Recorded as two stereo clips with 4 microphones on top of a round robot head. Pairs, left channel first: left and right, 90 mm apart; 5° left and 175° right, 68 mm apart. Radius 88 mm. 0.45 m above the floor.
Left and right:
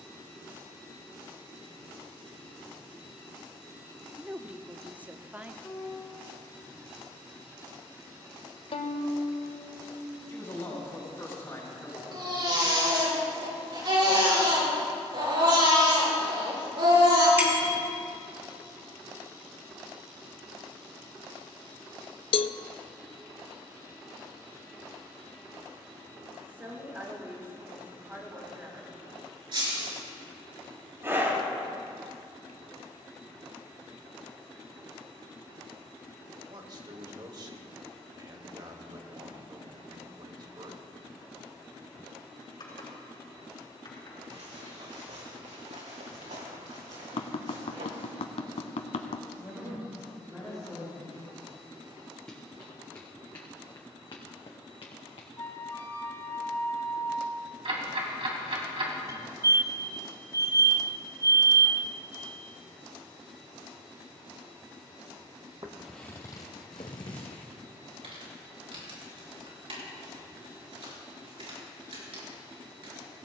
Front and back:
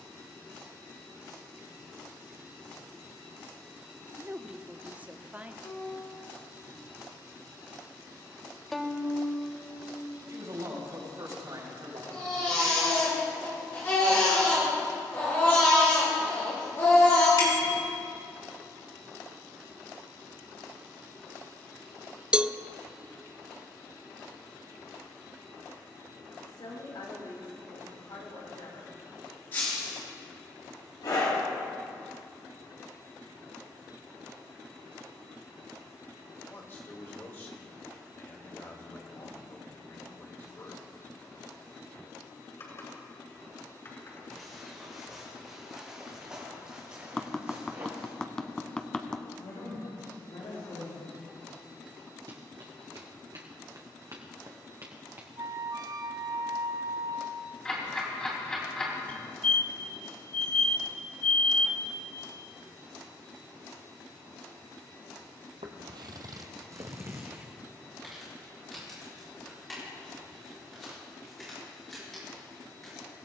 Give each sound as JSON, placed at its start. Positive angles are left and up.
{"t": 4.2, "sound": "a woman speaking", "azimuth_deg": -140, "distance_m": 0.7}
{"t": 5.6, "sound": "a piano", "azimuth_deg": 25, "distance_m": 4.5}
{"t": 8.7, "sound": "a violin", "azimuth_deg": 90, "distance_m": 1.0}
{"t": 10.3, "sound": "a man speaking", "azimuth_deg": 155, "distance_m": 6.5}
{"t": 12.1, "sound": "a baby crying", "azimuth_deg": -60, "distance_m": 6.5}
{"t": 17.4, "sound": "a bicycle bell", "azimuth_deg": -25, "distance_m": 3.5}
{"t": 22.3, "sound": "a cowbell", "azimuth_deg": 105, "distance_m": 0.5}
{"t": 26.4, "sound": "a woman speaking", "azimuth_deg": -20, "distance_m": 4.0}
{"t": 29.5, "sound": "breaking glass", "azimuth_deg": -60, "distance_m": 4.5}
{"t": 31.0, "sound": "a scream", "azimuth_deg": -30, "distance_m": 5.0}
{"t": 36.5, "sound": "a man speaking", "azimuth_deg": -55, "distance_m": 2.5}
{"t": 42.6, "sound": "typing on a keyboard", "azimuth_deg": 50, "distance_m": 5.5}
{"t": 44.3, "sound": "footsteps", "azimuth_deg": -80, "distance_m": 5.0}
{"t": 47.2, "sound": "tapping", "azimuth_deg": 85, "distance_m": 1.0}
{"t": 49.4, "sound": "a woman speaking", "azimuth_deg": 0, "distance_m": 6.0}
{"t": 52.3, "sound": "running footsteps", "azimuth_deg": 170, "distance_m": 3.0}
{"t": 55.4, "sound": "a flute", "azimuth_deg": 150, "distance_m": 1.0}
{"t": 57.6, "sound": "ticking", "azimuth_deg": -80, "distance_m": 3.0}
{"t": 59.1, "sound": "a fire alarm", "azimuth_deg": -60, "distance_m": 2.5}
{"t": 65.6, "sound": "footsteps", "azimuth_deg": -155, "distance_m": 0.7}
{"t": 68.0, "sound": "crumpling", "azimuth_deg": -85, "distance_m": 5.5}